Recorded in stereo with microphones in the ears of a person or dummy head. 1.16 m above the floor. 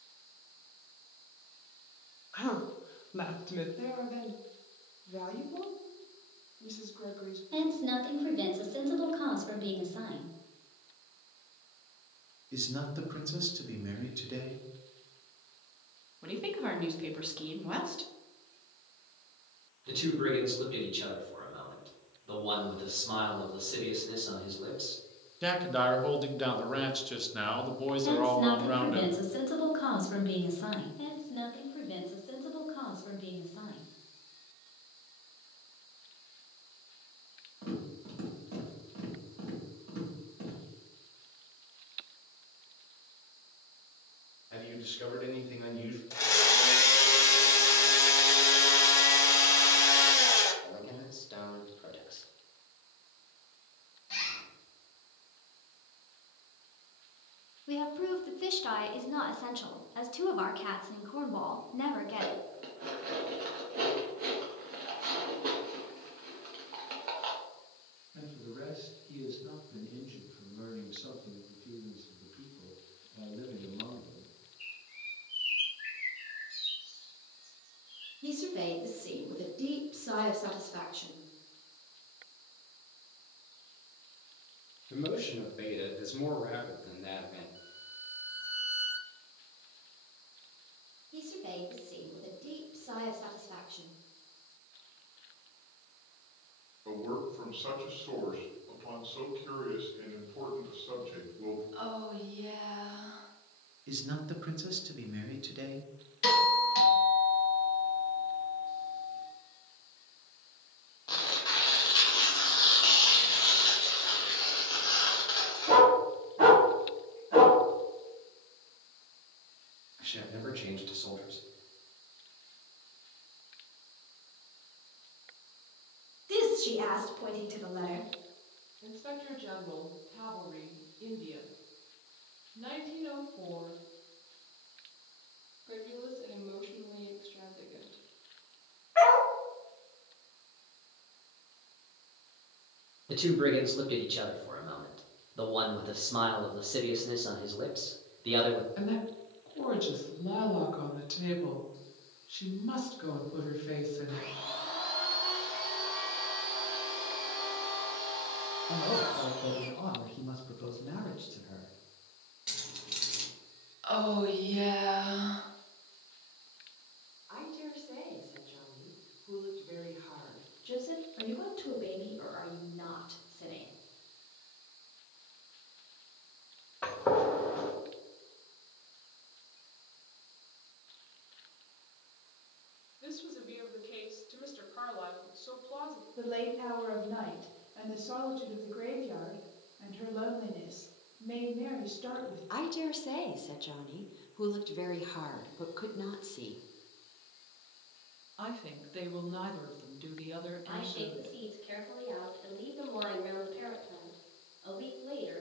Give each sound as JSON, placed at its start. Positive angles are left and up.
{"t": 2.3, "sound": "a woman speaking", "side_deg": 10, "distance_m": 0.5}
{"t": 3.8, "sound": "a woman speaking", "side_deg": 40, "distance_m": 1.1}
{"t": 7.5, "sound": "a woman speaking", "side_deg": -20, "distance_m": 1.0}
{"t": 12.5, "sound": "a man speaking", "side_deg": -15, "distance_m": 0.7}
{"t": 16.2, "sound": "a woman speaking", "side_deg": -5, "distance_m": 0.7}
{"t": 19.9, "sound": "a man speaking", "side_deg": -35, "distance_m": 1.9}
{"t": 25.4, "sound": "a man speaking", "side_deg": 0, "distance_m": 0.5}
{"t": 28.0, "sound": "a woman speaking", "side_deg": 70, "distance_m": 0.8}
{"t": 31.0, "sound": "a woman speaking", "side_deg": 35, "distance_m": 0.7}
{"t": 37.6, "sound": "tapping", "side_deg": -55, "distance_m": 1.3}
{"t": 44.5, "sound": "a man speaking", "side_deg": 55, "distance_m": 1.8}
{"t": 46.1, "sound": "a blender", "side_deg": 20, "distance_m": 0.6}
{"t": 50.6, "sound": "a man speaking", "side_deg": 30, "distance_m": 1.0}
{"t": 54.1, "sound": "a bird", "side_deg": 30, "distance_m": 1.3}
{"t": 57.7, "sound": "a woman speaking", "side_deg": 80, "distance_m": 0.6}
{"t": 62.1, "sound": "dishes clattering", "side_deg": -50, "distance_m": 0.6}
{"t": 68.1, "sound": "a man speaking", "side_deg": -65, "distance_m": 1.9}
{"t": 74.6, "sound": "a bird", "side_deg": 55, "distance_m": 1.8}
{"t": 78.2, "sound": "a woman speaking", "side_deg": -60, "distance_m": 1.1}
{"t": 84.9, "sound": "a man speaking", "side_deg": 35, "distance_m": 0.6}
{"t": 87.5, "sound": "a violin", "side_deg": -10, "distance_m": 0.8}
{"t": 91.1, "sound": "a woman speaking", "side_deg": -30, "distance_m": 1.0}
{"t": 96.8, "sound": "a man speaking", "side_deg": -30, "distance_m": 1.5}
{"t": 101.7, "sound": "a woman speaking", "side_deg": -80, "distance_m": 1.0}
{"t": 103.9, "sound": "a man speaking", "side_deg": -60, "distance_m": 0.5}
{"t": 106.2, "sound": "a doorbell", "side_deg": 50, "distance_m": 1.1}
{"t": 111.1, "sound": "tearing paper", "side_deg": 20, "distance_m": 0.6}
{"t": 115.7, "sound": "a dog barking", "side_deg": -50, "distance_m": 1.9}
{"t": 120.0, "sound": "a man speaking", "side_deg": -65, "distance_m": 1.5}
{"t": 126.3, "sound": "a woman speaking", "side_deg": -55, "distance_m": 0.9}
{"t": 128.8, "sound": "a woman speaking", "side_deg": -40, "distance_m": 1.0}
{"t": 135.7, "sound": "a woman speaking", "side_deg": -25, "distance_m": 1.1}
{"t": 138.9, "sound": "a dog barking", "side_deg": 10, "distance_m": 1.2}
{"t": 143.1, "sound": "a man speaking", "side_deg": -30, "distance_m": 0.5}
{"t": 148.8, "sound": "a woman speaking", "side_deg": 85, "distance_m": 1.0}
{"t": 154.1, "sound": "a blender", "side_deg": -70, "distance_m": 1.5}
{"t": 158.7, "sound": "a man speaking", "side_deg": 65, "distance_m": 0.6}
{"t": 162.5, "sound": "keys jangling", "side_deg": 0, "distance_m": 1.0}
{"t": 163.8, "sound": "a woman speaking", "side_deg": -45, "distance_m": 0.6}
{"t": 167.3, "sound": "a woman speaking", "side_deg": -15, "distance_m": 1.4}
{"t": 170.7, "sound": "a woman speaking", "side_deg": 55, "distance_m": 1.3}
{"t": 176.8, "sound": "a gunshot", "side_deg": 5, "distance_m": 0.7}
{"t": 183.0, "sound": "a woman speaking", "side_deg": 25, "distance_m": 0.9}
{"t": 186.2, "sound": "a woman speaking", "side_deg": -25, "distance_m": 1.1}
{"t": 192.5, "sound": "a woman speaking", "side_deg": 20, "distance_m": 0.5}
{"t": 198.4, "sound": "a woman speaking", "side_deg": -30, "distance_m": 0.6}
{"t": 200.7, "sound": "a woman speaking", "side_deg": -45, "distance_m": 2.0}